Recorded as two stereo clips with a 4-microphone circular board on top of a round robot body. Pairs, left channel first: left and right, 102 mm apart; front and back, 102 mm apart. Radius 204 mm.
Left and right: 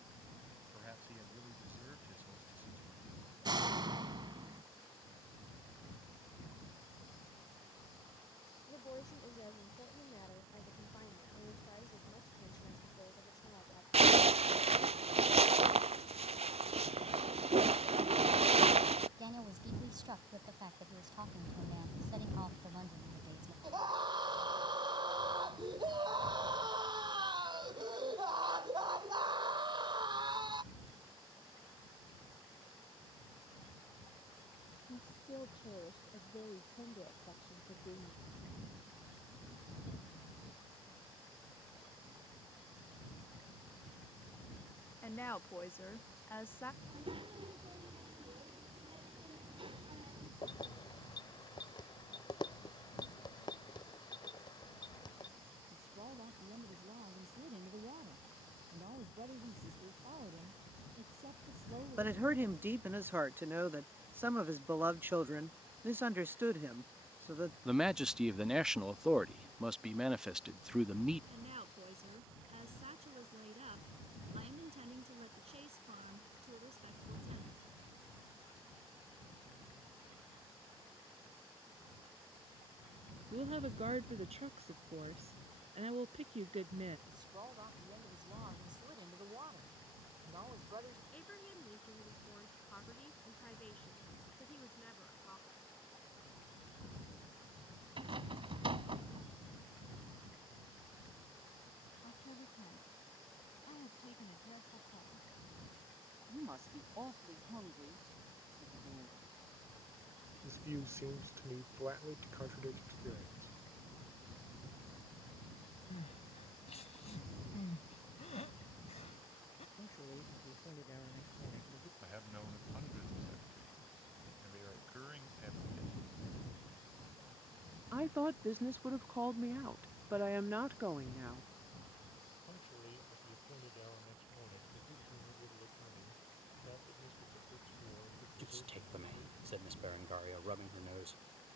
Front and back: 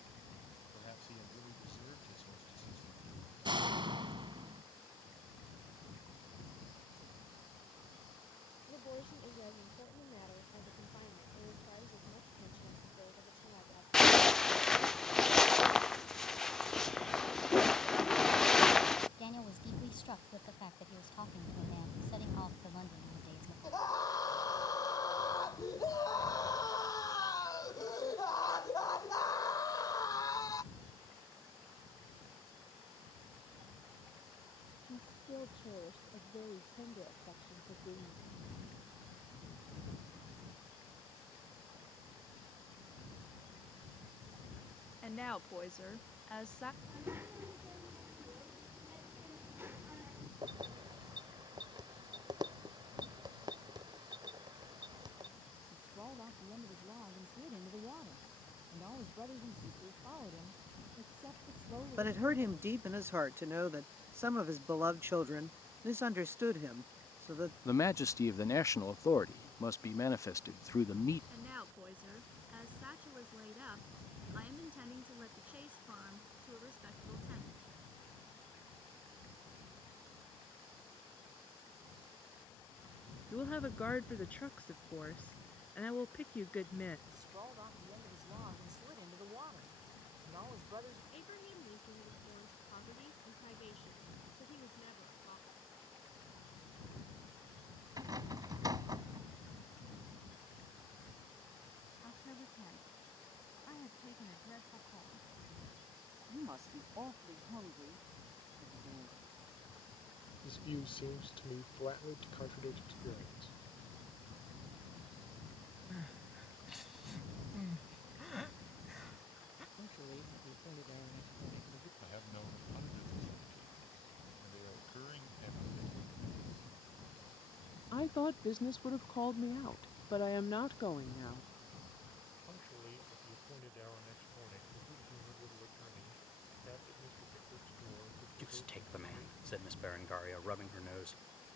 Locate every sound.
0.7 s a man speaking: 20° right
3.5 s a door slam: 140° right
8.7 s a woman speaking: 35° left
13.9 s a zipper: 85° right
19.2 s a woman speaking: 40° right
23.6 s a scream: 50° right
34.8 s a woman speaking: 40° left
45.0 s a woman speaking: 65° left
46.8 s a child speaking: 115° right
50.4 s keys jangling: 135° left
55.7 s a woman speaking: 105° right
62.0 s a man speaking: 140° right
67.7 s a man speaking: 10° right
71.3 s a woman speaking: 105° right
83.3 s a woman speaking: 75° right
87.1 s a woman speaking: 135° right
91.1 s a woman speaking: 10° left
98.0 s a rattle: 125° right
102.0 s a woman speaking: 65° left
106.3 s a woman speaking: 140° right
110.4 s a man speaking: 25° right
115.9 s crying: 90° left
119.8 s a man speaking: 30° left
122.0 s a man speaking: 10° right
127.9 s a woman speaking: 25° right
132.5 s a man speaking: 70° left
138.4 s a man speaking: 80° right